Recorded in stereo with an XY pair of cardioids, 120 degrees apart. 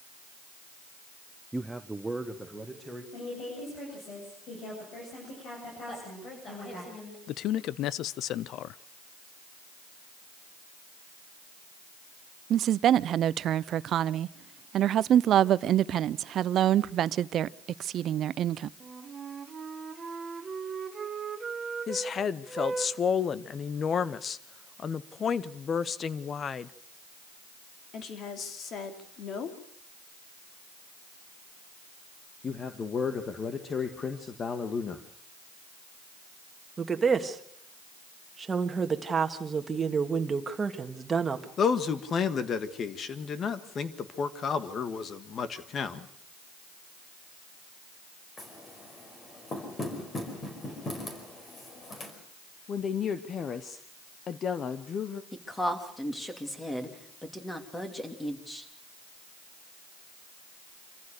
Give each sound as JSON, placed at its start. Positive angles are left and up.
{"t": 1.5, "sound": "a man speaking", "azimuth_deg": -10, "distance_m": 0.7}
{"t": 3.1, "sound": "a woman speaking", "azimuth_deg": 60, "distance_m": 8.5}
{"t": 5.9, "sound": "a woman speaking", "azimuth_deg": 40, "distance_m": 9.5}
{"t": 7.3, "sound": "a man speaking", "azimuth_deg": 70, "distance_m": 0.6}
{"t": 12.5, "sound": "a woman speaking", "azimuth_deg": -55, "distance_m": 0.6}
{"t": 18.8, "sound": "a flute", "azimuth_deg": -30, "distance_m": 1.5}
{"t": 21.9, "sound": "a woman speaking", "azimuth_deg": 40, "distance_m": 0.9}
{"t": 27.9, "sound": "a woman speaking", "azimuth_deg": 60, "distance_m": 3.0}
{"t": 32.4, "sound": "a man speaking", "azimuth_deg": 40, "distance_m": 1.6}
{"t": 36.8, "sound": "a woman speaking", "azimuth_deg": -25, "distance_m": 1.7}
{"t": 41.6, "sound": "a man speaking", "azimuth_deg": 45, "distance_m": 1.6}
{"t": 48.4, "sound": "knocking", "azimuth_deg": 30, "distance_m": 5.0}
{"t": 52.7, "sound": "a woman speaking", "azimuth_deg": 45, "distance_m": 1.0}
{"t": 55.3, "sound": "a woman speaking", "azimuth_deg": 15, "distance_m": 3.0}